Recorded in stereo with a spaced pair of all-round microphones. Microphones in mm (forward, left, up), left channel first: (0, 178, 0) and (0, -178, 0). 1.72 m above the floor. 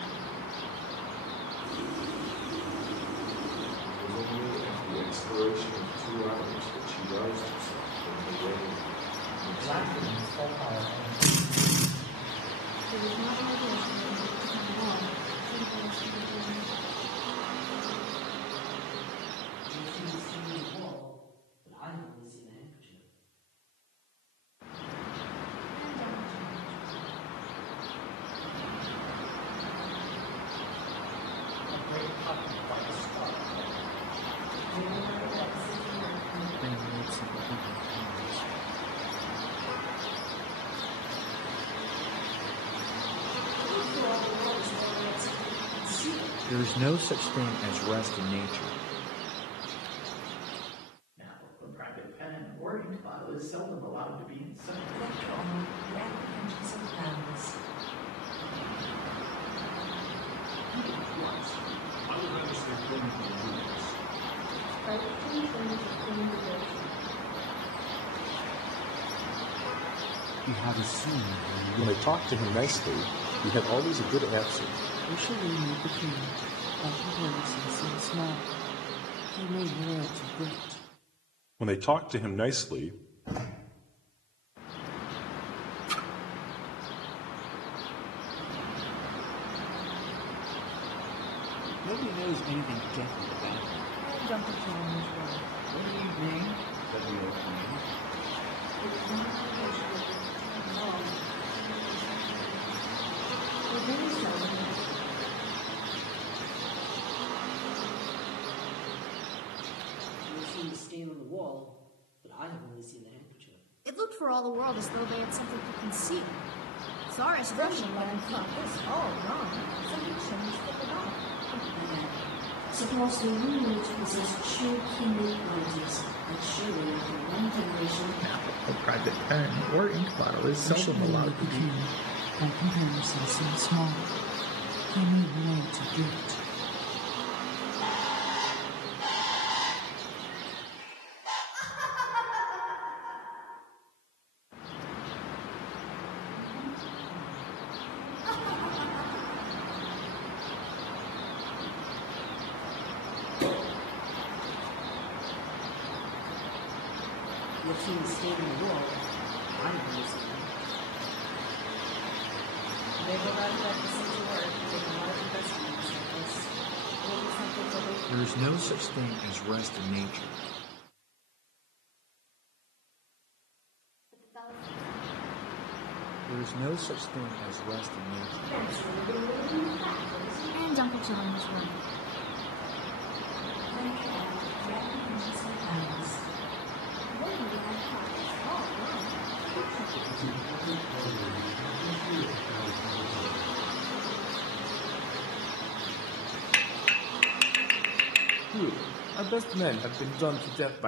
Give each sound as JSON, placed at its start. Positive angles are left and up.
{"t": 1.6, "sound": "boiling", "side_deg": -50, "distance_m": 2.5}
{"t": 3.9, "sound": "a man speaking", "side_deg": -5, "distance_m": 5.5}
{"t": 9.6, "sound": "a man speaking", "side_deg": 0, "distance_m": 7.5}
{"t": 11.2, "sound": "a drill", "side_deg": -60, "distance_m": 2.0}
{"t": 12.9, "sound": "a woman speaking", "side_deg": -70, "distance_m": 2.0}
{"t": 19.7, "sound": "a woman speaking", "side_deg": 20, "distance_m": 9.5}
{"t": 25.7, "sound": "a woman speaking", "side_deg": -55, "distance_m": 7.0}
{"t": 31.7, "sound": "a man speaking", "side_deg": -75, "distance_m": 8.0}
{"t": 34.6, "sound": "a woman speaking", "side_deg": 20, "distance_m": 6.5}
{"t": 36.6, "sound": "a man speaking", "side_deg": -30, "distance_m": 0.8}
{"t": 43.6, "sound": "a woman speaking", "side_deg": -30, "distance_m": 4.0}
{"t": 46.5, "sound": "a man speaking", "side_deg": -5, "distance_m": 0.6}
{"t": 51.2, "sound": "a man speaking", "side_deg": -25, "distance_m": 5.5}
{"t": 54.9, "sound": "a woman speaking", "side_deg": -80, "distance_m": 7.0}
{"t": 60.7, "sound": "a man speaking", "side_deg": -50, "distance_m": 4.0}
{"t": 64.8, "sound": "a woman speaking", "side_deg": -5, "distance_m": 6.0}
{"t": 70.5, "sound": "a man speaking", "side_deg": 75, "distance_m": 0.7}
{"t": 71.8, "sound": "a man speaking", "side_deg": 10, "distance_m": 0.8}
{"t": 75.1, "sound": "a woman speaking", "side_deg": -5, "distance_m": 0.9}
{"t": 81.6, "sound": "a man speaking", "side_deg": 0, "distance_m": 0.8}
{"t": 83.3, "sound": "a door slam", "side_deg": -10, "distance_m": 2.0}
{"t": 85.9, "sound": "a splash", "side_deg": -50, "distance_m": 0.6}
{"t": 91.8, "sound": "a man speaking", "side_deg": 20, "distance_m": 0.8}
{"t": 94.0, "sound": "a woman speaking", "side_deg": 5, "distance_m": 1.0}
{"t": 95.7, "sound": "a man speaking", "side_deg": -60, "distance_m": 1.4}
{"t": 98.8, "sound": "a woman speaking", "side_deg": 35, "distance_m": 4.5}
{"t": 103.7, "sound": "a woman speaking", "side_deg": 20, "distance_m": 3.0}
{"t": 110.3, "sound": "a woman speaking", "side_deg": -20, "distance_m": 3.0}
{"t": 113.9, "sound": "a woman speaking", "side_deg": -45, "distance_m": 1.0}
{"t": 117.5, "sound": "a woman speaking", "side_deg": -10, "distance_m": 1.4}
{"t": 121.7, "sound": "a woman speaking", "side_deg": -35, "distance_m": 4.5}
{"t": 128.2, "sound": "a man speaking", "side_deg": -35, "distance_m": 0.7}
{"t": 130.7, "sound": "a woman speaking", "side_deg": -80, "distance_m": 1.0}
{"t": 137.5, "sound": "a bird", "side_deg": -85, "distance_m": 6.5}
{"t": 141.5, "sound": "laughter", "side_deg": 0, "distance_m": 10.0}
{"t": 146.3, "sound": "a woman speaking", "side_deg": -10, "distance_m": 6.0}
{"t": 148.2, "sound": "laughter", "side_deg": -55, "distance_m": 2.0}
{"t": 153.4, "sound": "a pop", "side_deg": -35, "distance_m": 4.0}
{"t": 157.6, "sound": "a woman speaking", "side_deg": 45, "distance_m": 1.2}
{"t": 163.0, "sound": "a woman speaking", "side_deg": 5, "distance_m": 2.5}
{"t": 168.1, "sound": "a man speaking", "side_deg": -55, "distance_m": 0.9}
{"t": 174.1, "sound": "a woman speaking", "side_deg": 5, "distance_m": 5.5}
{"t": 176.3, "sound": "a man speaking", "side_deg": -10, "distance_m": 0.7}
{"t": 178.5, "sound": "a woman speaking", "side_deg": -80, "distance_m": 4.5}
{"t": 180.5, "sound": "a woman speaking", "side_deg": 50, "distance_m": 0.7}
{"t": 183.7, "sound": "a woman speaking", "side_deg": 25, "distance_m": 10.0}
{"t": 187.1, "sound": "a woman speaking", "side_deg": 10, "distance_m": 2.5}
{"t": 189.9, "sound": "a man speaking", "side_deg": 55, "distance_m": 4.0}
{"t": 196.5, "sound": "a clap", "side_deg": 5, "distance_m": 0.8}
{"t": 198.5, "sound": "a man speaking", "side_deg": 10, "distance_m": 0.9}